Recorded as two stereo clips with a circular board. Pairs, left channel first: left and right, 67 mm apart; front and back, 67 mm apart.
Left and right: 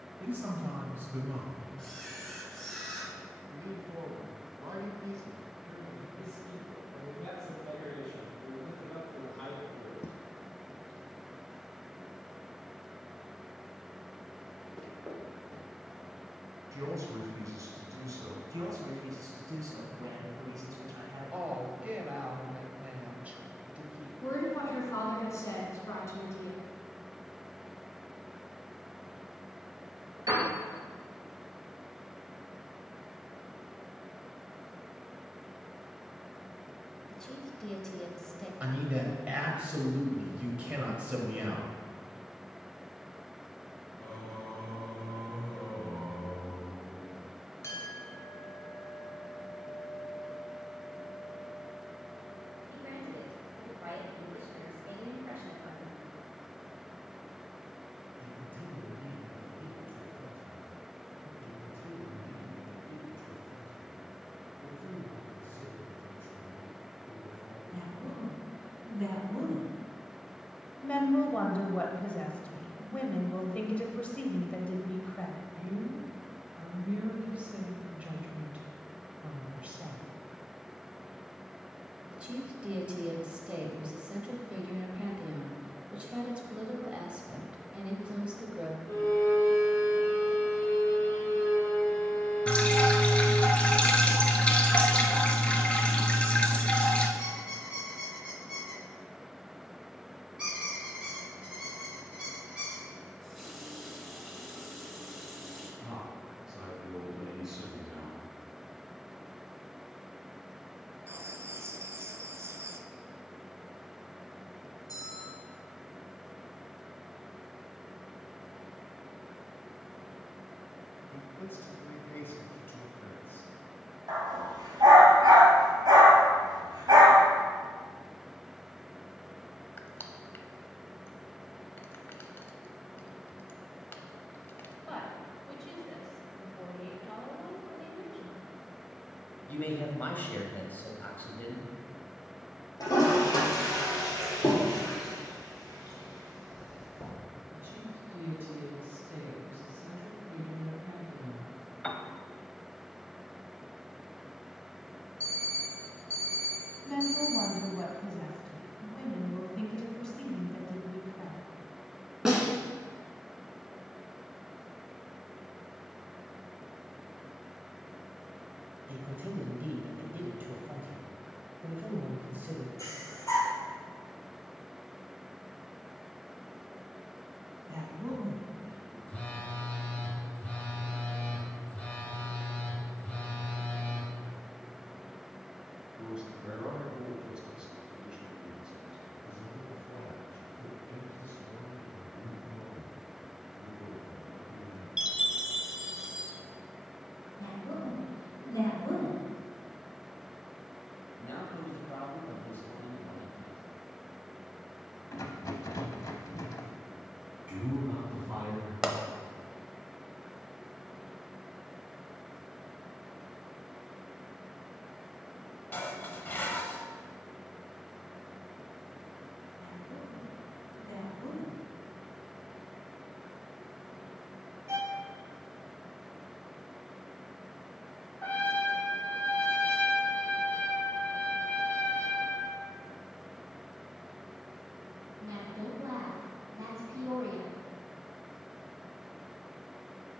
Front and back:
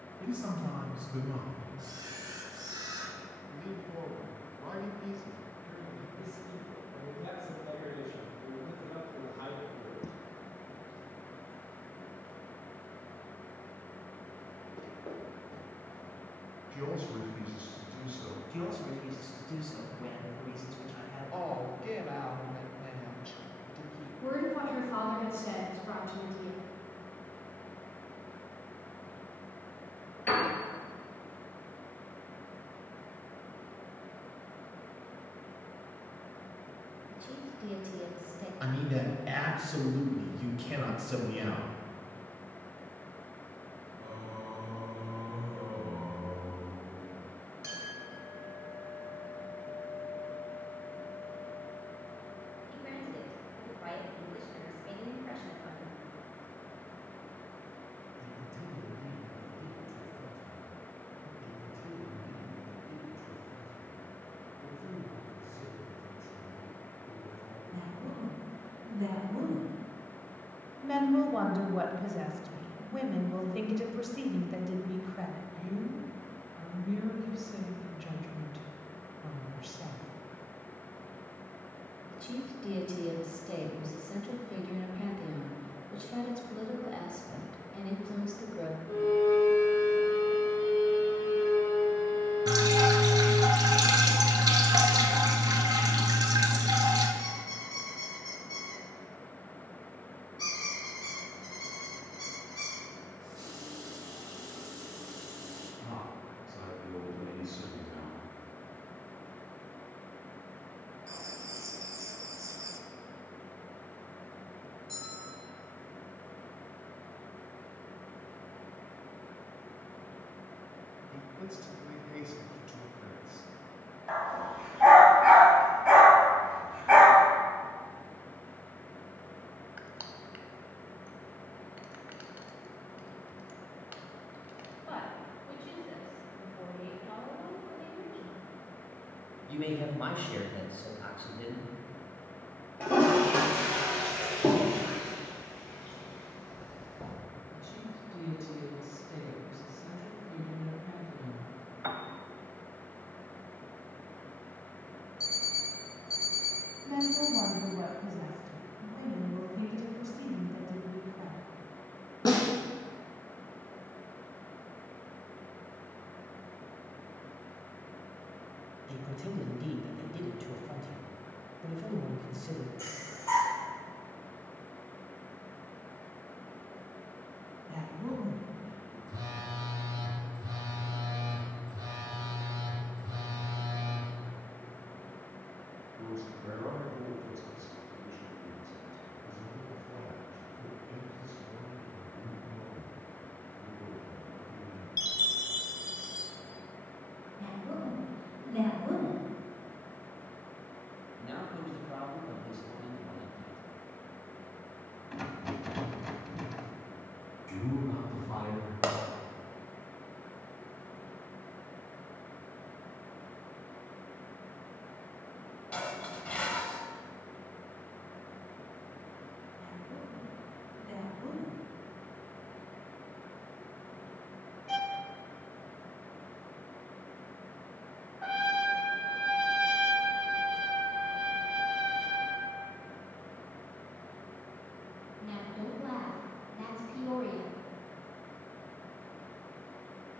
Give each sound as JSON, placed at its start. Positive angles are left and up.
{"t": 0.2, "sound": "a man speaking", "azimuth_deg": -120, "distance_m": 1.0}
{"t": 1.8, "sound": "a camera shutter", "azimuth_deg": 170, "distance_m": 2.5}
{"t": 3.5, "sound": "a man speaking", "azimuth_deg": -100, "distance_m": 1.7}
{"t": 6.2, "sound": "a man speaking", "azimuth_deg": 10, "distance_m": 2.5}
{"t": 10.0, "sound": "footsteps", "azimuth_deg": 40, "distance_m": 0.6}
{"t": 16.7, "sound": "a man speaking", "azimuth_deg": -115, "distance_m": 2.0}
{"t": 18.5, "sound": "a man speaking", "azimuth_deg": -80, "distance_m": 3.0}
{"t": 21.3, "sound": "a woman speaking", "azimuth_deg": -55, "distance_m": 1.1}
{"t": 24.2, "sound": "a woman speaking", "azimuth_deg": 50, "distance_m": 2.5}
{"t": 30.3, "sound": "a piano", "azimuth_deg": -65, "distance_m": 3.5}
{"t": 37.1, "sound": "a woman speaking", "azimuth_deg": 160, "distance_m": 1.1}
{"t": 38.6, "sound": "a man speaking", "azimuth_deg": -105, "distance_m": 1.3}
{"t": 44.0, "sound": "singing", "azimuth_deg": 160, "distance_m": 1.5}
{"t": 47.6, "sound": "a clink", "azimuth_deg": 135, "distance_m": 2.5}
{"t": 52.7, "sound": "a woman speaking", "azimuth_deg": -75, "distance_m": 1.2}
{"t": 58.2, "sound": "a man speaking", "azimuth_deg": -145, "distance_m": 2.0}
{"t": 61.4, "sound": "a man speaking", "azimuth_deg": 40, "distance_m": 2.5}
{"t": 67.7, "sound": "a woman speaking", "azimuth_deg": -170, "distance_m": 1.7}
{"t": 70.8, "sound": "a woman speaking", "azimuth_deg": 90, "distance_m": 0.9}
{"t": 75.5, "sound": "a woman speaking", "azimuth_deg": -95, "distance_m": 0.9}
{"t": 82.1, "sound": "a woman speaking", "azimuth_deg": -50, "distance_m": 1.0}
{"t": 88.9, "sound": "a violin", "azimuth_deg": 35, "distance_m": 2.0}
{"t": 92.5, "sound": "dripping", "azimuth_deg": 160, "distance_m": 0.8}
{"t": 97.2, "sound": "a squeak", "azimuth_deg": -10, "distance_m": 3.5}
{"t": 103.2, "sound": "a running tap", "azimuth_deg": 180, "distance_m": 2.0}
{"t": 105.8, "sound": "a man speaking", "azimuth_deg": -10, "distance_m": 3.5}
{"t": 111.1, "sound": "writing", "azimuth_deg": -140, "distance_m": 0.5}
{"t": 114.9, "sound": "a bell", "azimuth_deg": 80, "distance_m": 2.5}
{"t": 121.1, "sound": "a man speaking", "azimuth_deg": 115, "distance_m": 1.3}
{"t": 124.1, "sound": "a dog barking", "azimuth_deg": -100, "distance_m": 2.0}
{"t": 129.8, "sound": "crushing", "azimuth_deg": 130, "distance_m": 0.6}
{"t": 134.9, "sound": "a woman speaking", "azimuth_deg": 10, "distance_m": 0.9}
{"t": 139.5, "sound": "a man speaking", "azimuth_deg": 50, "distance_m": 1.2}
{"t": 142.8, "sound": "a toilet flushing", "azimuth_deg": 65, "distance_m": 3.5}
{"t": 147.5, "sound": "a woman speaking", "azimuth_deg": -35, "distance_m": 2.0}
{"t": 151.8, "sound": "a piano", "azimuth_deg": 165, "distance_m": 0.7}
{"t": 155.2, "sound": "an alarm clock", "azimuth_deg": 25, "distance_m": 1.7}
{"t": 156.8, "sound": "a woman speaking", "azimuth_deg": 165, "distance_m": 1.9}
{"t": 162.2, "sound": "a snare drum", "azimuth_deg": -10, "distance_m": 2.0}
{"t": 168.9, "sound": "a man speaking", "azimuth_deg": -100, "distance_m": 1.3}
{"t": 172.8, "sound": "breathing", "azimuth_deg": 50, "distance_m": 2.5}
{"t": 177.7, "sound": "a woman speaking", "azimuth_deg": -130, "distance_m": 2.0}
{"t": 179.1, "sound": "a phone buzzing", "azimuth_deg": 160, "distance_m": 1.8}
{"t": 186.0, "sound": "a man speaking", "azimuth_deg": -165, "distance_m": 1.8}
{"t": 189.2, "sound": "a man speaking", "azimuth_deg": 135, "distance_m": 2.5}
{"t": 195.0, "sound": "a chime", "azimuth_deg": -10, "distance_m": 0.8}
{"t": 197.4, "sound": "a woman speaking", "azimuth_deg": 65, "distance_m": 3.5}
{"t": 201.2, "sound": "a man speaking", "azimuth_deg": 65, "distance_m": 1.7}
{"t": 205.1, "sound": "a rattle", "azimuth_deg": 90, "distance_m": 0.7}
{"t": 207.5, "sound": "a man speaking", "azimuth_deg": -30, "distance_m": 3.0}
{"t": 208.8, "sound": "a pop", "azimuth_deg": -165, "distance_m": 0.8}
{"t": 215.7, "sound": "dishes clattering", "azimuth_deg": 55, "distance_m": 0.7}
{"t": 219.6, "sound": "a woman speaking", "azimuth_deg": 75, "distance_m": 2.5}
{"t": 224.7, "sound": "a violin", "azimuth_deg": -95, "distance_m": 1.5}
{"t": 228.2, "sound": "a trumpet", "azimuth_deg": 110, "distance_m": 1.1}
{"t": 235.2, "sound": "a woman speaking", "azimuth_deg": -85, "distance_m": 2.0}